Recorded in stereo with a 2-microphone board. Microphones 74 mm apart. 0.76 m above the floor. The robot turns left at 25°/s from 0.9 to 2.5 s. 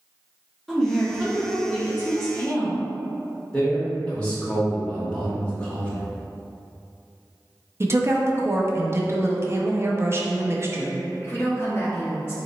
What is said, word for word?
Come here, click the link it's in his mail. He took out the cork and dipped a little camel hair brush in the mixture. If we don't come back in,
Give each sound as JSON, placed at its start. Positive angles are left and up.
{"t": 0.7, "sound": "a woman speaking", "azimuth_deg": 175, "distance_m": 1.4}
{"t": 3.5, "sound": "a man speaking", "side_deg": 15, "distance_m": 1.2}
{"t": 7.8, "sound": "a woman speaking", "side_deg": -35, "distance_m": 0.5}
{"t": 11.2, "sound": "a woman speaking", "side_deg": 30, "distance_m": 1.0}